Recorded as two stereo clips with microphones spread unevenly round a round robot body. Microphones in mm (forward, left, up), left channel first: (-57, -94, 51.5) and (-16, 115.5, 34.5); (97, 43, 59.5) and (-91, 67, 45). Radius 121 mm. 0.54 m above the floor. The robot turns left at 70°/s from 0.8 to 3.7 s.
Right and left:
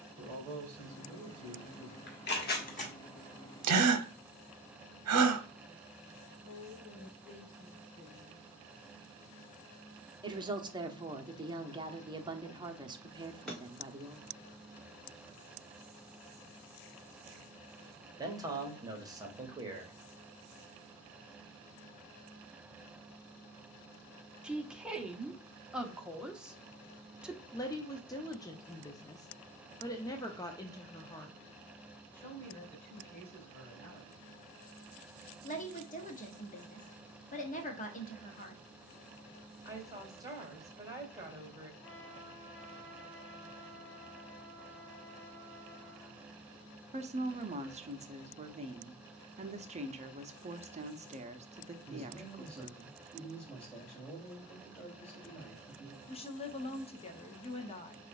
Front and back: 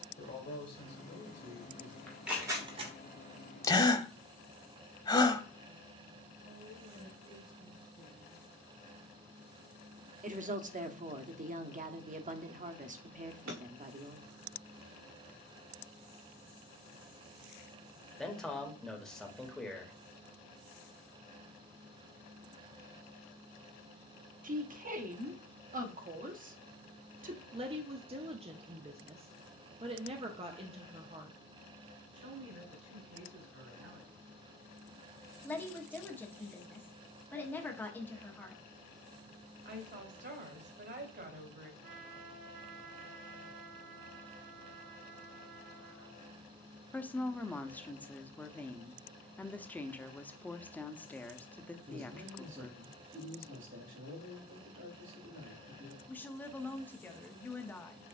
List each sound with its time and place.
0.2 s a man speaking: straight ahead, 3 m; by 2.0 s 80° right, 3 m
2.1 s tearing paper: 95° right, 1.5 m; by 2.9 s 155° right, 1.5 m
3.6 s a gasp: 65° left, 0.8 m; by 5.4 s 60° left, 0.8 m
6.4 s a woman speaking: 165° left, 4 m
10.2 s a woman speaking: 140° left, 1.0 m
13.5 s breaking glass: 170° left, 3.5 m
18.2 s a man speaking: 85° left, 1.3 m
24.4 s a woman speaking: 160° left, 1.1 m
27.5 s a woman speaking: 170° right, 0.7 m
32.1 s a man speaking: 175° left, 3 m
35.4 s a woman speaking: 90° right, 1.1 m
39.6 s a woman speaking: 150° left, 2.0 m
41.8 s a trumpet: 175° left, 4 m
46.9 s a woman speaking: 75° left, 0.7 m
51.9 s a man speaking: 175° left, 3.5 m
56.1 s a woman speaking: 85° right, 0.8 m